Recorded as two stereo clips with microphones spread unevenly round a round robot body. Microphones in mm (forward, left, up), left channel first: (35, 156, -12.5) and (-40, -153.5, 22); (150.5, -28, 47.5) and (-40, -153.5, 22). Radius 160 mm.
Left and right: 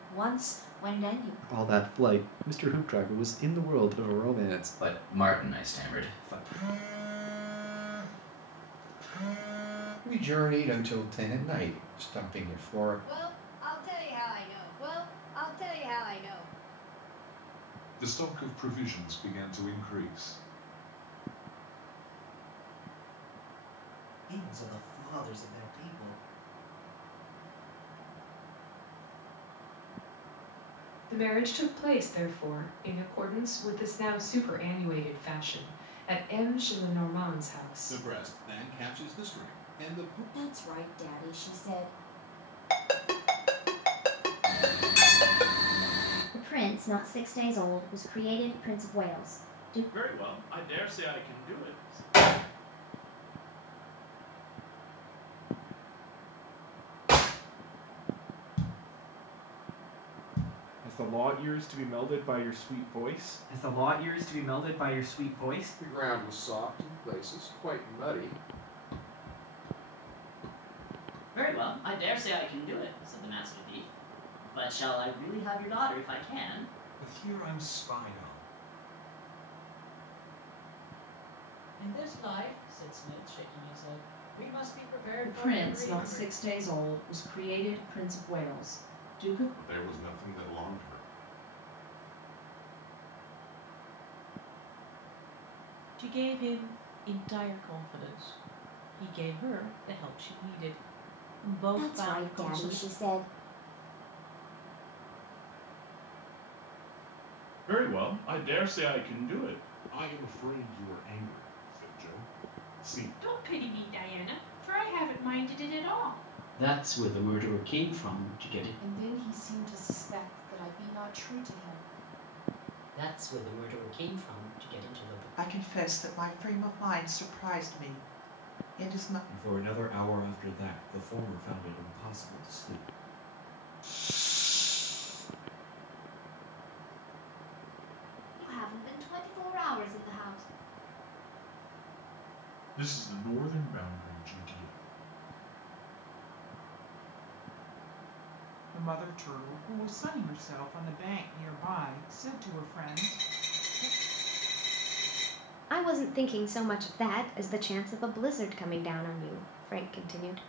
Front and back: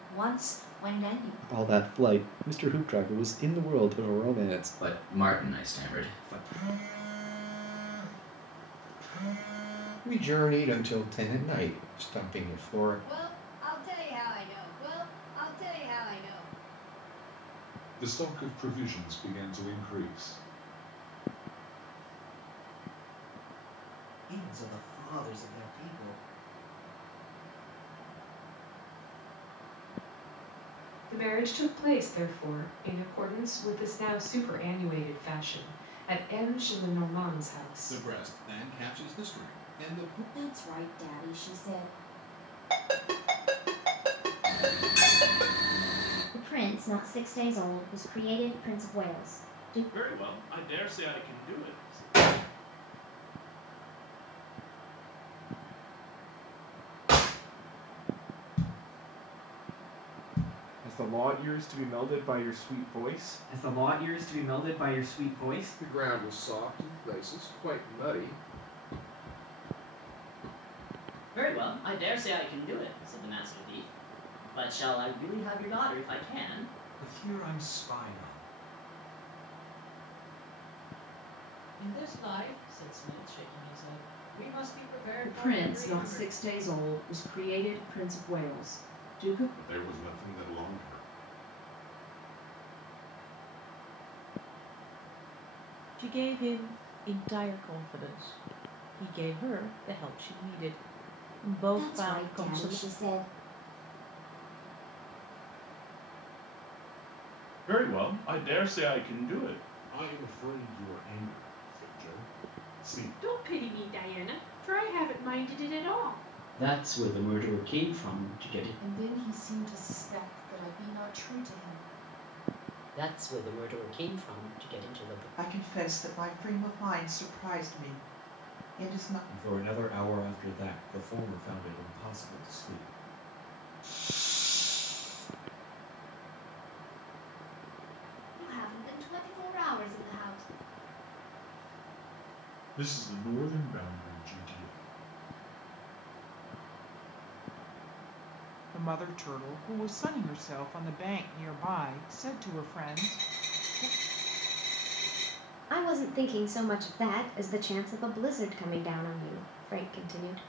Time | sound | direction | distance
0.1 | a woman speaking | 35° left | 0.7 m
1.4 | a man speaking | 110° right | 0.5 m
4.8 | a man speaking | 105° left | 1.2 m
6.5 | a phone buzzing | 175° right | 0.7 m
10.1 | a man speaking | 30° right | 1.0 m
13.1 | a woman speaking | 55° left | 1.5 m
14.8 | a woman speaking | 160° left | 0.8 m
18.0 | a man speaking | 85° left | 1.4 m
24.3 | a man speaking | 65° left | 1.9 m
31.1 | a woman speaking | 65° left | 1.8 m
37.9 | a man speaking | 165° right | 0.8 m
40.3 | a woman speaking | 110° left | 0.8 m
42.7 | a ringtone | 140° left | 0.5 m
44.5 | a bell | 40° left | 0.5 m
46.3 | a woman speaking | 80° left | 0.5 m
49.9 | a man speaking | 50° left | 1.1 m
52.1 | a gunshot | 100° left | 1.2 m
57.1 | a gunshot | 170° right | 0.8 m
58.6 | a thud | 55° left | 2 m
60.8 | a man speaking | 165° right | 0.6 m
63.5 | a man speaking | 65° left | 2.0 m
65.8 | a man speaking | 15° left | 0.9 m
68.5 | footsteps | 80° left | 1.3 m
71.3 | a man speaking | 65° left | 1.2 m
77.0 | a man speaking | 50° left | 1.3 m
81.8 | a man speaking | 45° left | 1.3 m
85.2 | a woman speaking | 55° left | 2 m
89.6 | a man speaking | 55° left | 1.4 m
96.0 | a woman speaking | 70° right | 0.6 m
101.8 | a woman speaking | 160° left | 0.7 m
107.7 | a man speaking | 60° right | 1.4 m
109.9 | a man speaking | 75° left | 1.7 m
113.2 | a woman speaking | 90° left | 1.6 m
116.6 | a woman speaking | 110° left | 0.9 m
118.8 | a woman speaking | 145° right | 0.8 m
122.9 | a woman speaking | 65° right | 1.1 m
125.4 | a woman speaking | 115° left | 0.8 m
129.3 | a man speaking | 70° left | 1.8 m
133.8 | a hiss | 70° left | 0.9 m
138.4 | a woman speaking | 60° left | 0.7 m
142.8 | a man speaking | 45° left | 1.4 m
148.7 | a woman speaking | 65° right | 0.6 m
152.9 | a dropped coin | 55° left | 2 m
155.7 | a woman speaking | 155° left | 0.5 m